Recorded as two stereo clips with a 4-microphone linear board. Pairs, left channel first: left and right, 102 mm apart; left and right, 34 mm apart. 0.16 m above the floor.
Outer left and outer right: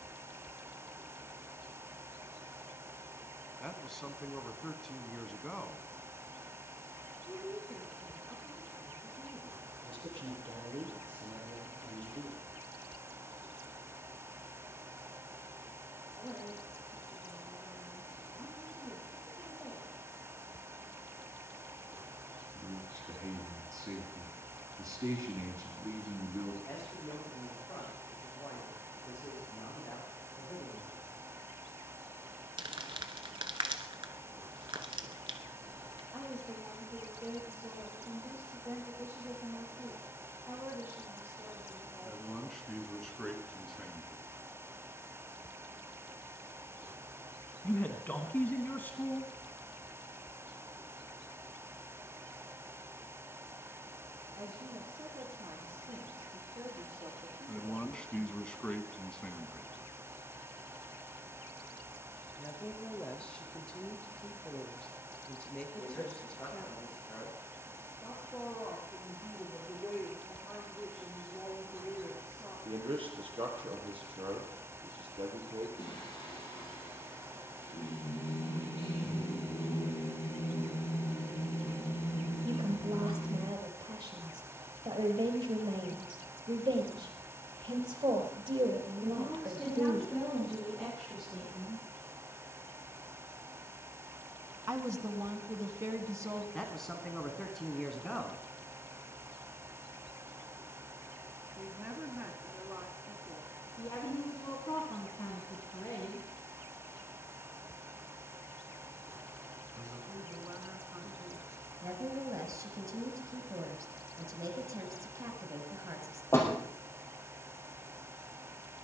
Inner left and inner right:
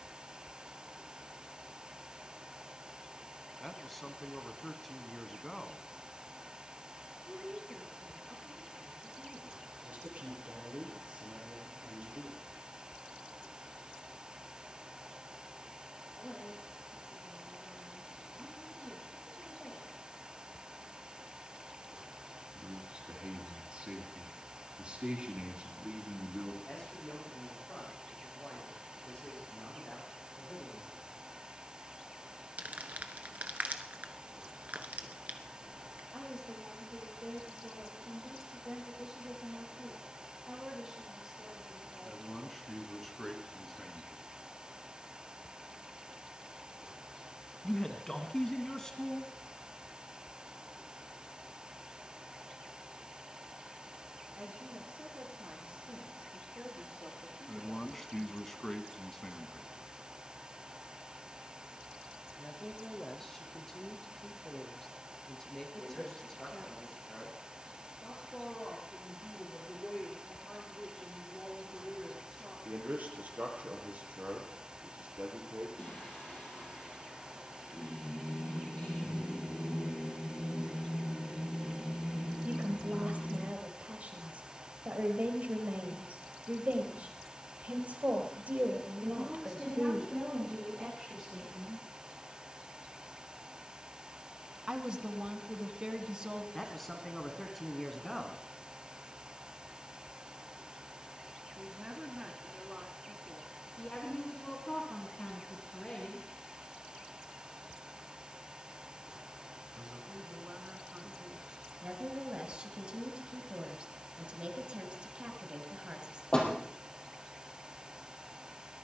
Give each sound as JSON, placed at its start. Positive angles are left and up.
{"t": 3.6, "sound": "a man speaking", "side_deg": 0, "distance_m": 1.0}
{"t": 7.3, "sound": "a woman speaking", "side_deg": 0, "distance_m": 3.0}
{"t": 9.8, "sound": "a man speaking", "side_deg": -55, "distance_m": 5.0}
{"t": 16.2, "sound": "a woman speaking", "side_deg": 0, "distance_m": 3.5}
{"t": 22.6, "sound": "a man speaking", "side_deg": -35, "distance_m": 2.0}
{"t": 26.6, "sound": "a man speaking", "side_deg": 25, "distance_m": 7.5}
{"t": 32.6, "sound": "crumpling", "side_deg": -55, "distance_m": 1.3}
{"t": 36.1, "sound": "a woman speaking", "side_deg": -25, "distance_m": 5.0}
{"t": 42.0, "sound": "a man speaking", "side_deg": 0, "distance_m": 2.5}
{"t": 47.6, "sound": "a man speaking", "side_deg": 20, "distance_m": 1.1}
{"t": 54.4, "sound": "a woman speaking", "side_deg": -60, "distance_m": 7.0}
{"t": 57.5, "sound": "a man speaking", "side_deg": 10, "distance_m": 1.1}
{"t": 62.4, "sound": "a woman speaking", "side_deg": 10, "distance_m": 2.5}
{"t": 65.8, "sound": "a man speaking", "side_deg": 15, "distance_m": 8.5}
{"t": 68.0, "sound": "a woman speaking", "side_deg": 5, "distance_m": 3.5}
{"t": 72.7, "sound": "a man speaking", "side_deg": -60, "distance_m": 3.0}
{"t": 75.8, "sound": "singing", "side_deg": 45, "distance_m": 6.5}
{"t": 82.5, "sound": "a woman speaking", "side_deg": -55, "distance_m": 3.0}
{"t": 89.0, "sound": "a woman speaking", "side_deg": -5, "distance_m": 6.0}
{"t": 94.7, "sound": "a woman speaking", "side_deg": -30, "distance_m": 1.2}
{"t": 96.5, "sound": "a man speaking", "side_deg": 5, "distance_m": 1.3}
{"t": 101.6, "sound": "a woman speaking", "side_deg": -25, "distance_m": 1.5}
{"t": 103.8, "sound": "a woman speaking", "side_deg": 35, "distance_m": 1.7}
{"t": 109.8, "sound": "a man speaking", "side_deg": -30, "distance_m": 2.0}
{"t": 111.8, "sound": "a woman speaking", "side_deg": -35, "distance_m": 2.0}
{"t": 116.3, "sound": "a door slam", "side_deg": 25, "distance_m": 3.0}